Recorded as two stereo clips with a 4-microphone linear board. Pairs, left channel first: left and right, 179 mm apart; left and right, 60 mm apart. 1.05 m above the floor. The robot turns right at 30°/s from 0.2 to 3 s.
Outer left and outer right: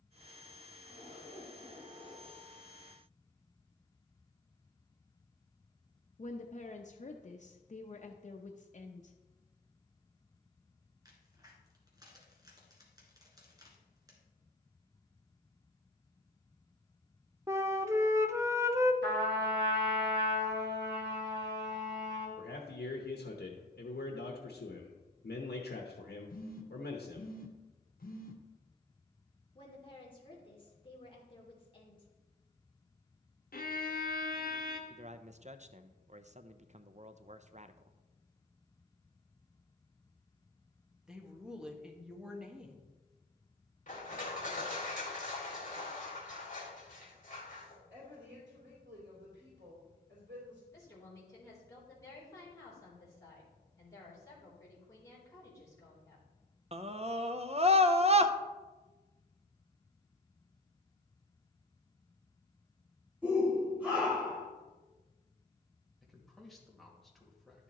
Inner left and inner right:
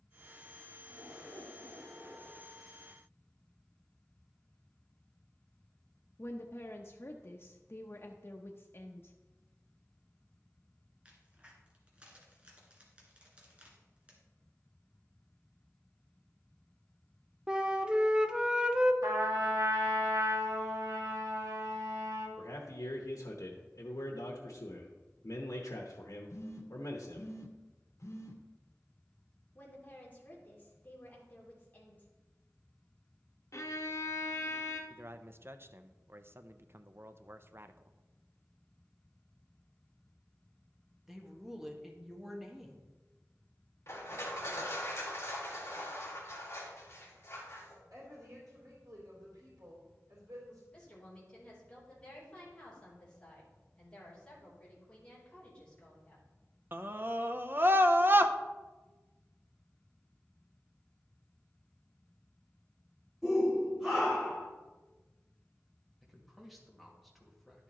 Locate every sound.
0.8 s a zipper: 65° right, 4.5 m; by 2.4 s 20° right, 4.5 m
6.2 s a woman speaking: 40° left (ahead or behind), 0.6 m
11.1 s a crack: 20° right (ahead or behind), 2 m
17.5 s a flute: 15° right (ahead or behind), 0.6 m
19.0 s a trumpet: 75° right (ahead or behind), 1.7 m
22.4 s a man speaking: 75° left (ahead or behind), 1.0 m
26.3 s a phone buzzing: 55° left (ahead or behind), 1.1 m
29.6 s a woman speaking: 30° left (ahead or behind), 2.5 m
33.5 s a violin: 55° left (ahead or behind), 1.0 m
34.9 s a man speaking: 40° right (ahead or behind), 0.6 m
41.1 s a man speaking: 5° right (ahead or behind), 1.4 m
43.9 s crushing: 45° left (ahead or behind), 3 m
47.9 s a woman speaking: 80° right, 3.5 m
50.7 s a woman speaking: 15° left (ahead or behind), 3.5 m
56.7 s a scream: 35° right (ahead or behind), 0.6 m
63.2 s a shout: 10° right (ahead or behind), 3 m
66.0 s a man speaking: centre (ahead or behind), 1.9 m